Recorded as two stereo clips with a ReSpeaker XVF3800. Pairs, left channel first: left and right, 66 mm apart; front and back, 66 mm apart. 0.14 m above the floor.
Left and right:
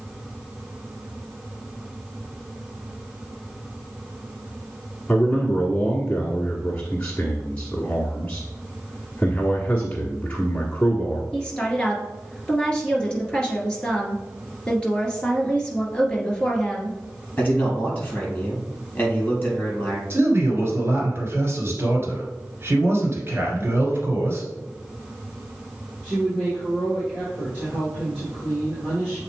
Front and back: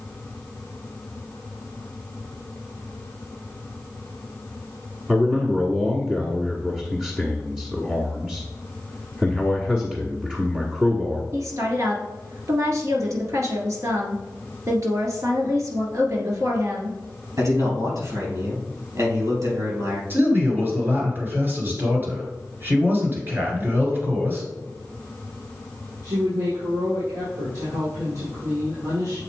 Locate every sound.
5.1 s a man speaking: 120° left, 1.2 m
11.3 s a woman speaking: 160° left, 1.8 m
17.4 s a man speaking: 155° left, 3.5 m
20.1 s a man speaking: 130° right, 2.5 m
26.0 s a woman speaking: 165° left, 3 m